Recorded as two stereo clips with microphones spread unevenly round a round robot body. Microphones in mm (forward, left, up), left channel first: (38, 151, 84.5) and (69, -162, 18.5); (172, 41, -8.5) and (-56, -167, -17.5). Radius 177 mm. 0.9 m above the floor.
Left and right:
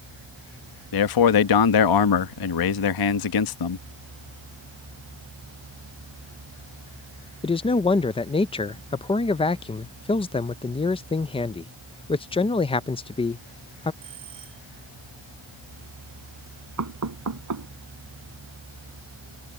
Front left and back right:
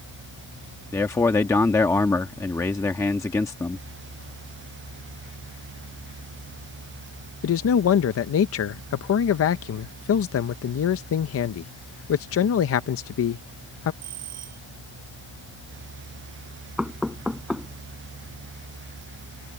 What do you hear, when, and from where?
0.9 s a man speaking: 125° left
7.4 s a man speaking: 15° left
14.0 s a bell: 160° right
16.8 s knocking: 50° right